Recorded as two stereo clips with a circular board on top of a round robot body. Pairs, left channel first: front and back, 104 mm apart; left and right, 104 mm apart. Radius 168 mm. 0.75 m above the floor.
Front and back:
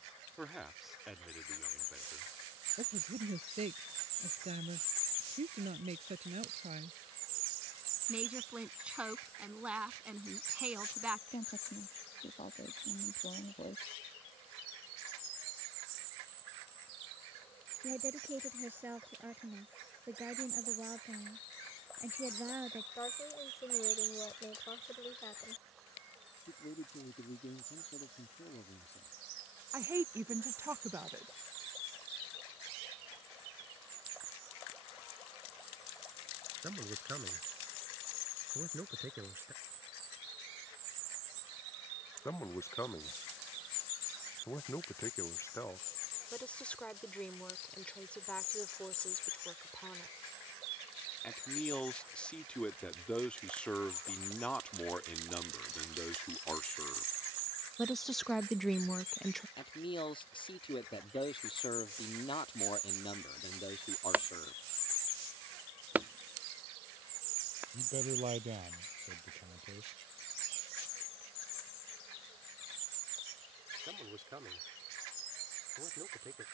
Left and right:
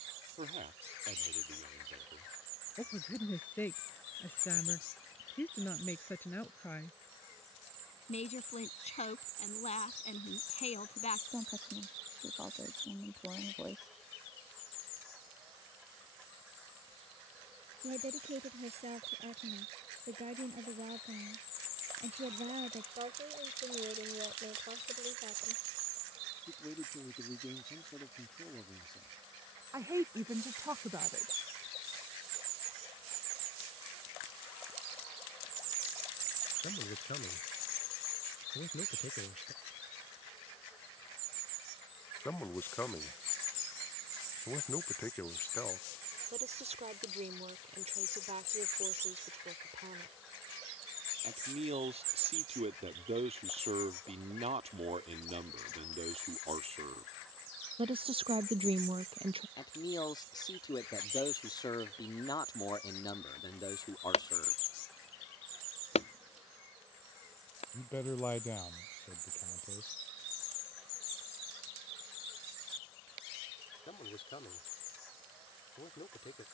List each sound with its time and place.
0.4 s a man speaking: 90° right
2.8 s a woman speaking: 165° left
8.1 s a woman speaking: 100° left
11.3 s a woman speaking: straight ahead
17.8 s a woman speaking: 110° right
22.9 s a woman speaking: 65° right
26.5 s a man speaking: 5° left
29.7 s a woman speaking: 130° right
36.6 s a man speaking: 110° left
42.2 s a man speaking: 40° left
46.3 s a woman speaking: 80° right
51.2 s a man speaking: 80° right
57.8 s a woman speaking: 90° right
59.6 s a man speaking: 40° left
64.1 s a clap: 105° left
67.7 s a man speaking: 160° left
73.9 s a man speaking: 125° left